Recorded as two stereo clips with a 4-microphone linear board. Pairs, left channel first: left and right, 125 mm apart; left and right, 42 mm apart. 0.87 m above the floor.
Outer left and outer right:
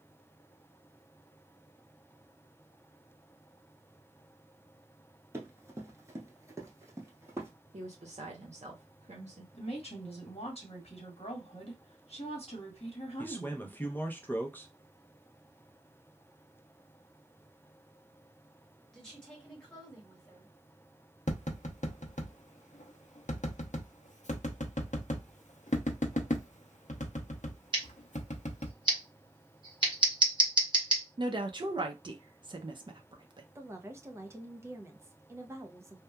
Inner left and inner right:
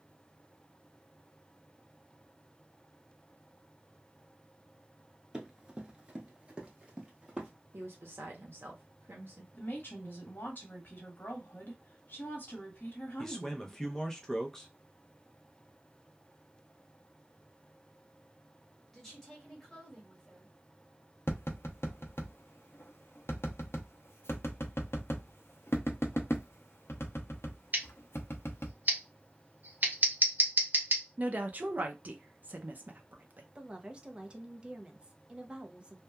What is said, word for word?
He was beside himself. Crimson. The matron doesn't want to repeat her girlhood. She wants to repeat her honeymoon. He swam a few more strokes. Did she take any clothing with her? No doubt you're right, dear, said Miss Mapp brightly. The lovers delight in endearments, in avowals of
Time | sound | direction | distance
5.3 | running footsteps | 20° right (ahead or behind) | 0.9 m
7.7 | a woman speaking | 65° right (ahead or behind) | 0.8 m
9.5 | a woman speaking | 55° left (ahead or behind) | 1.3 m
13.2 | a man speaking | 15° left (ahead or behind) | 0.5 m
18.9 | a woman speaking | 5° left (ahead or behind) | 1.7 m
21.3 | tapping | 75° left (ahead or behind) | 0.5 m
27.7 | scissors | 40° right (ahead or behind) | 1.1 m
31.2 | a woman speaking | 40° right (ahead or behind) | 0.5 m
33.5 | a woman speaking | 20° right (ahead or behind) | 0.6 m